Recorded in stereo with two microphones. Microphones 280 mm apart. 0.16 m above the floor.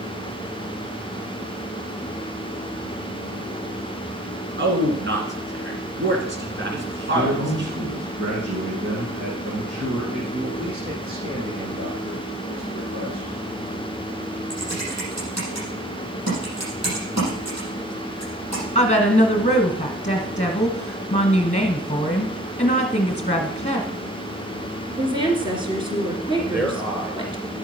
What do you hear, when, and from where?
4.6 s a man speaking: 45° right (ahead or behind), 2 m
7.1 s a man speaking: 60° right (ahead or behind), 4.5 m
10.3 s a man speaking: 50° right (ahead or behind), 5.5 m
14.5 s typing on a keyboard: 70° right (ahead or behind), 6.5 m
18.8 s a woman speaking: 25° left (ahead or behind), 1.2 m
25.0 s a woman speaking: 15° right (ahead or behind), 3 m
26.4 s a man speaking: 5° right (ahead or behind), 3 m